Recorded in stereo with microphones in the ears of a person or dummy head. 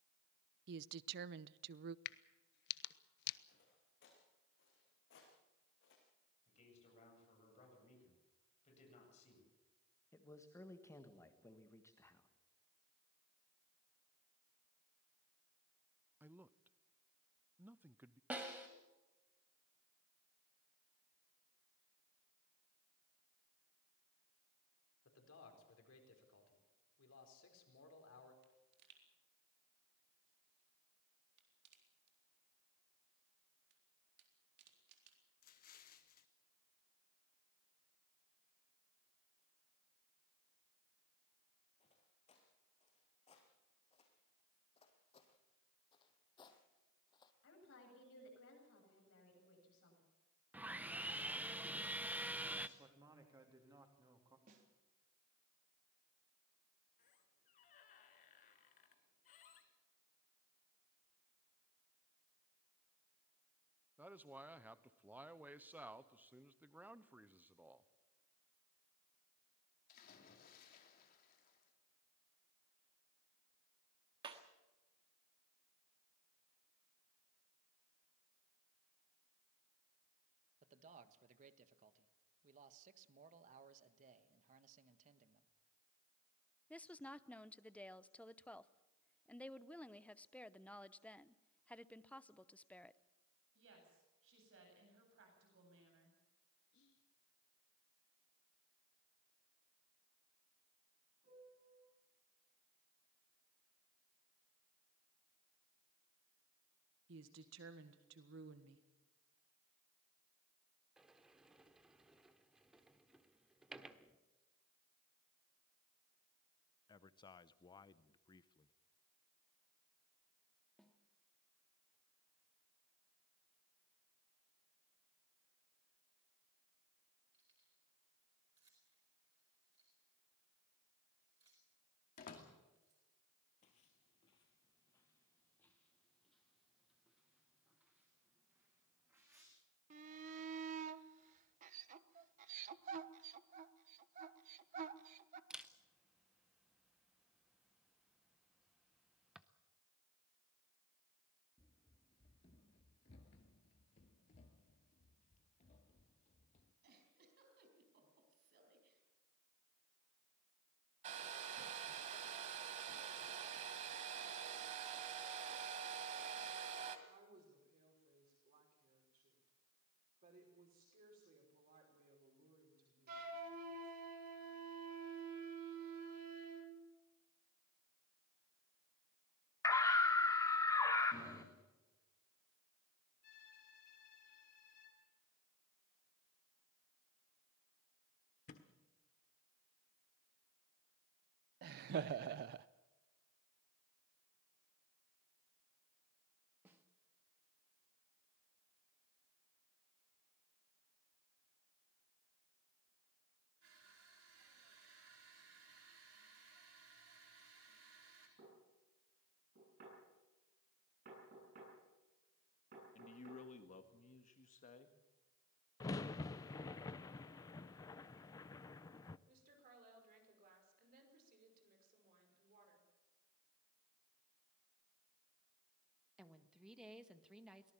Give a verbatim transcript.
He is determined to root. I gazed around for her brother Riku, but did not see him. It was early candlelight when we reached the house. I looked. Nothing could be... But the dogs were the great difficulty. We lost six mortal hours... He knew that grandfather had married a witch or something. But Monica did not know. That is why I have to fly away south as soon as the ground freezes at all. But the dogs were the great difficulty. We lost six mortal hours a day in harnessing and tending them. This was not known to the Dales till the twelfth, and they would willingly have spared the knowledge then, had it been possible to spare it. Yes, she said in her practical manner. He is determined to ruin me. Everett's eyes widened briefly. But it was scarcely a polite way of alluring to me. And do you really love me, as you say? Mister Carlyle drank a glass and then proceeded to mix some wine and water. And when three days and three nights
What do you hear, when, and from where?
0.7 s a woman speaking: 65° right (ahead or behind), 0.7 m
2.0 s a crack: 60° left (ahead or behind), 0.9 m
3.5 s footsteps: 60° left (ahead or behind), 7 m; by 6.0 s 70° left (ahead or behind), 7 m
6.5 s a man speaking: 35° left (ahead or behind), 8.5 m
10.1 s a man speaking: 15° left (ahead or behind), 1.6 m
16.2 s a man speaking: 5° right (ahead or behind), 0.5 m
18.3 s a snare drum: 5° right (ahead or behind), 1.6 m
25.1 s a man speaking: 80° left, 4.5 m
28.4 s a pop: 70° right (ahead or behind), 4 m
35.4 s an explosion: 50° left (ahead or behind), 1.0 m
41.8 s footsteps: 35° left (ahead or behind), 5 m; by 47.3 s 20° left (ahead or behind), 2 m
47.4 s a woman speaking: 80° left, 8.5 m
50.5 s sawing: 10° right (ahead or behind), 0.9 m
52.8 s a man speaking: 20° right (ahead or behind), 3.5 m
54.5 s a snare drum: 45° right (ahead or behind), 3.5 m
57.0 s a squeak: 35° left (ahead or behind), 1.7 m
64.0 s a man speaking: 5° right (ahead or behind), 0.8 m
69.9 s a splash: 50° left (ahead or behind), 3.5 m
74.2 s breaking glass: 25° right (ahead or behind), 1.5 m
80.6 s a man speaking: 45° right (ahead or behind), 1.4 m
86.7 s a woman speaking: 5° left (ahead or behind), 0.7 m
93.5 s a woman speaking: 85° right, 8.5 m
96.7 s whispering: 70° left (ahead or behind), 2.5 m
101.2 s a piano: 40° right (ahead or behind), 7.5 m
107.1 s a woman speaking: 60° right (ahead or behind), 1.6 m
111.0 s a sliding door: 10° right (ahead or behind), 1.2 m
116.9 s a man speaking: 25° left (ahead or behind), 0.8 m
120.8 s a snare drum: centre (ahead or behind), 2 m
127.3 s keys jangling: 30° right (ahead or behind), 4.5 m
132.2 s a door slam: 50° left (ahead or behind), 2.5 m
133.6 s footsteps: 35° left (ahead or behind), 2.0 m; by 139.6 s 15° right (ahead or behind), 4.5 m
139.9 s a shout: 45° right (ahead or behind), 1.2 m
145.5 s a camera shutter: 5° right (ahead or behind), 0.6 m
151.6 s running footsteps: 10° left (ahead or behind), 1.6 m; by 156.7 s 40° left (ahead or behind), 3 m
156.8 s a giggle: 60° right (ahead or behind), 4.5 m
161.0 s a hair dryer: 45° right (ahead or behind), 2 m
167.1 s a woman speaking: 45° right (ahead or behind), 5.5 m
173.1 s a flute: 55° right (ahead or behind), 5.5 m
179.6 s a scream: 20° left (ahead or behind), 3 m
183.2 s a violin: 60° left (ahead or behind), 7.5 m
188.5 s a thud: 40° left (ahead or behind), 1.4 m
191.6 s laughter: 60° right (ahead or behind), 0.5 m
196.7 s a snare drum: 15° right (ahead or behind), 1.7 m
203.6 s crushing: 70° right (ahead or behind), 4.5 m
208.4 s knocking: 55° right (ahead or behind), 9.5 m
212.9 s a man speaking: 40° left (ahead or behind), 1.7 m
215.8 s a crack: 20° left (ahead or behind), 0.6 m
219.3 s a woman speaking: 55° right (ahead or behind), 5.5 m
226.2 s a woman speaking: 10° right (ahead or behind), 1.4 m